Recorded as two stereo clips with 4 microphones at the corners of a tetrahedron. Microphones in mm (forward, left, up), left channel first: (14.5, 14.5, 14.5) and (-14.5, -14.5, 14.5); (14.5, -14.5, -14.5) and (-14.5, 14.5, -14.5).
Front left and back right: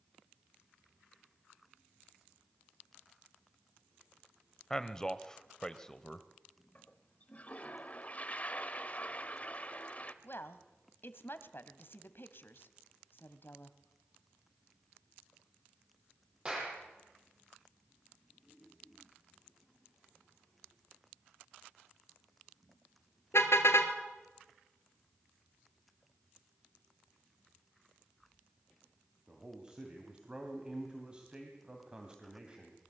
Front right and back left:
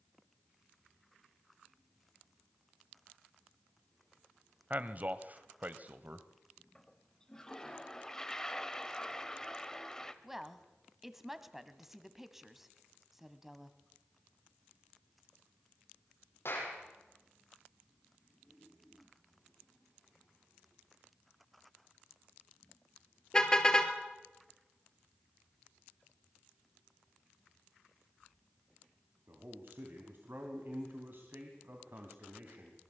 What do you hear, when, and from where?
4.7 s a man speaking: 110° left, 1.3 m
6.8 s a toilet flushing: 30° left, 1.3 m
10.2 s a woman speaking: 55° left, 1.7 m
16.4 s a clap: 70° right, 9.5 m
23.3 s a car horn: 30° left, 2.5 m
29.3 s a man speaking: 155° left, 3 m